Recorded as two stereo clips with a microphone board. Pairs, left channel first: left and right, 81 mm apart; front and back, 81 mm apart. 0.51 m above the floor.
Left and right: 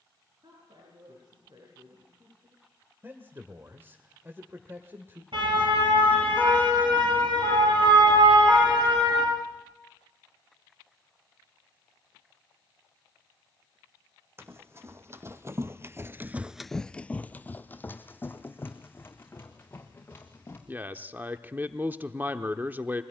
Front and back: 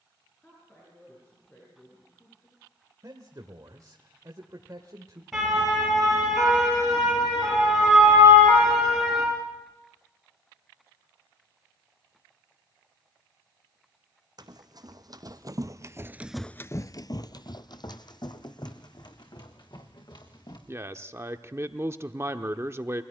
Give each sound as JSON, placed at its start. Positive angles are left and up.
{"t": 0.4, "sound": "a woman speaking", "azimuth_deg": -65, "distance_m": 7.0}
{"t": 3.0, "sound": "a man speaking", "azimuth_deg": -145, "distance_m": 1.7}
{"t": 5.3, "sound": "a siren", "azimuth_deg": -90, "distance_m": 9.0}
{"t": 14.4, "sound": "running footsteps", "azimuth_deg": -145, "distance_m": 2.0}
{"t": 20.7, "sound": "a man speaking", "azimuth_deg": -145, "distance_m": 0.9}